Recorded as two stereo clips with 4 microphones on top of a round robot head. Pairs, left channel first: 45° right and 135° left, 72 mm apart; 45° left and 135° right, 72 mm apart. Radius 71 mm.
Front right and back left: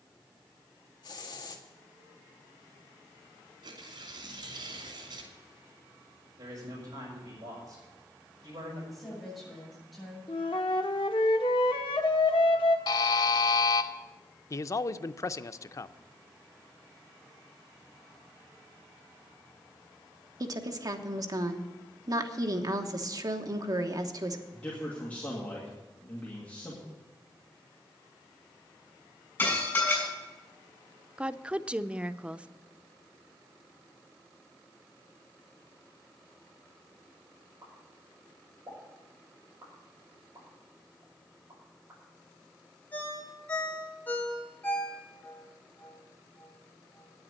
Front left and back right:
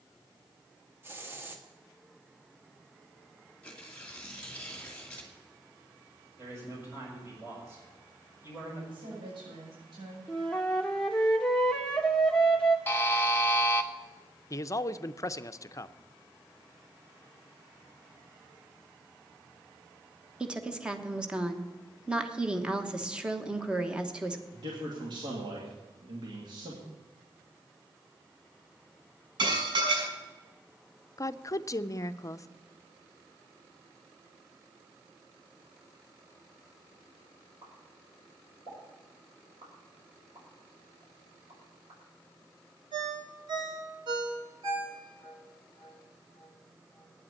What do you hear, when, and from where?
1.0 s a hiss: 75° right, 1.6 m
3.6 s tearing paper: 125° left, 2.5 m
6.4 s a man speaking: 175° left, 5.5 m
8.9 s a woman speaking: 135° right, 6 m
10.3 s a flute: 30° right, 0.8 m
12.9 s a buzzer: 15° right, 1.0 m
14.5 s a man speaking: straight ahead, 0.5 m
20.4 s a woman speaking: 150° left, 1.3 m
24.5 s a man speaking: 115° right, 2.5 m
29.4 s dishes clattering: 115° right, 6.5 m
31.2 s a woman speaking: 65° left, 0.5 m
37.6 s a pop: 175° right, 5.5 m
42.9 s a ringtone: 115° right, 3 m